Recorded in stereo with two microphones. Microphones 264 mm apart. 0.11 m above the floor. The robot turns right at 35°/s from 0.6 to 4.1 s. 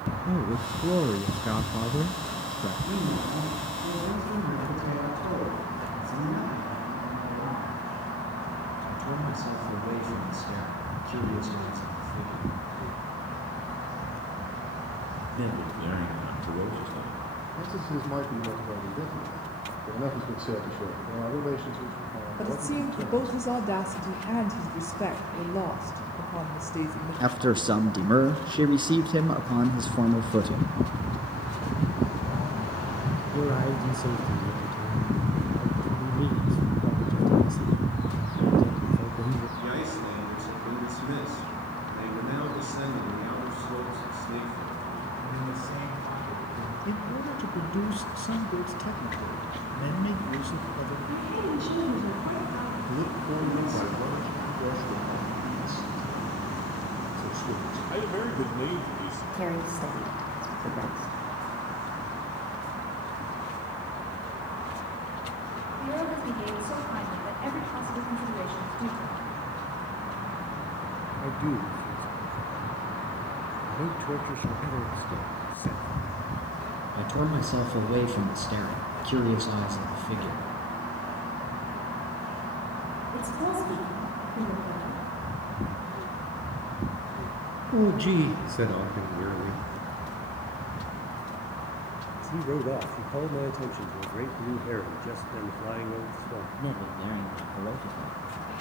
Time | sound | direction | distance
0.3 | a man speaking | 35° right | 1.3 m
2.8 | a man speaking | 145° right | 7 m
8.8 | a man speaking | 75° right (ahead or behind) | 6.5 m
15.3 | a man speaking | 60° right (ahead or behind) | 4.5 m
17.6 | a man speaking | 5° right (ahead or behind) | 6 m
22.4 | a woman speaking | 10° left (ahead or behind) | 3.5 m
27.2 | a man speaking | 15° right (ahead or behind) | 1.2 m
33.3 | a man speaking | 15° left (ahead or behind) | 1.2 m
39.6 | a man speaking | 70° right (ahead or behind) | 6.5 m
45.2 | a man speaking | 50° right (ahead or behind) | 8.5 m
46.9 | a man speaking | 55° left (ahead or behind) | 3.5 m
51.1 | a woman speaking | 70° right (ahead or behind) | 5 m
52.9 | a man speaking | 55° right (ahead or behind) | 5 m
57.9 | a man speaking | 10° left (ahead or behind) | 4 m
59.3 | a woman speaking | 5° right (ahead or behind) | 5 m
65.8 | a woman speaking | 5° right (ahead or behind) | 8.5 m
71.2 | a man speaking | 5° left (ahead or behind) | 1.5 m
76.9 | a man speaking | 55° right (ahead or behind) | 3.5 m
83.1 | a woman speaking | 45° right (ahead or behind) | 8.5 m
87.7 | a man speaking | 55° right (ahead or behind) | 2.5 m
92.2 | a man speaking | 10° left (ahead or behind) | 2.5 m
96.6 | a man speaking | 15° left (ahead or behind) | 2.5 m